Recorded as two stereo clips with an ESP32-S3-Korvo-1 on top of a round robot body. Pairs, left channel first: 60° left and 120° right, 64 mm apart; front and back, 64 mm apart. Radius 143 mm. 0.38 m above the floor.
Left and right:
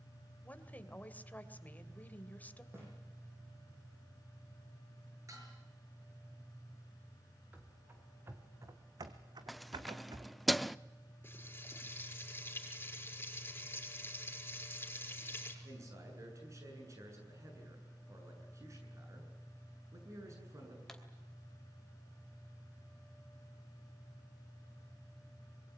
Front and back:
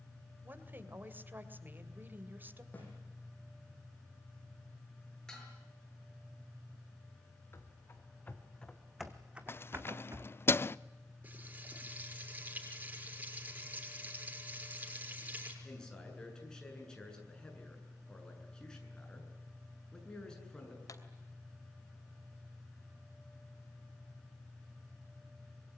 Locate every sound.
0.4 s a woman speaking: 125° left, 2.5 m
2.7 s a snare drum: 65° right, 9.5 m
5.3 s dishes clattering: 80° right, 6.5 m
7.5 s running footsteps: 50° right, 3 m; by 10.3 s 145° right, 2 m
9.5 s keys jangling: 30° right, 0.7 m
11.2 s frying: 120° left, 7 m
15.7 s a man speaking: 75° right, 8 m
20.9 s a pop: 20° right, 3 m